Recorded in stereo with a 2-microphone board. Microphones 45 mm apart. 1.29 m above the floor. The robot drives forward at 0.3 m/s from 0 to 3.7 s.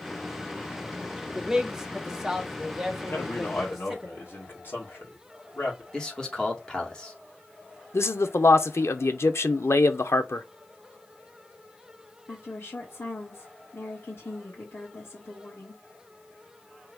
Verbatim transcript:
The Whigs of the South were therefore... Katerina Ivanovna is in consumption. Rapid. This was called Pallas. This is the philosophy of the Egyptian Lay of the Harper. After a short silence, Mary continued regardless of the warning.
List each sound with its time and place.
1.4 s a man speaking: 15° right (ahead or behind), 0.9 m; by 4.1 s 10° right (ahead or behind), 1.6 m
3.1 s a man speaking: 55° left (ahead or behind), 1.9 m
5.9 s a man speaking: 15° left (ahead or behind), 1.7 m
7.9 s a man speaking: 80° left, 0.6 m
12.3 s a woman speaking: 70° left (ahead or behind), 1.8 m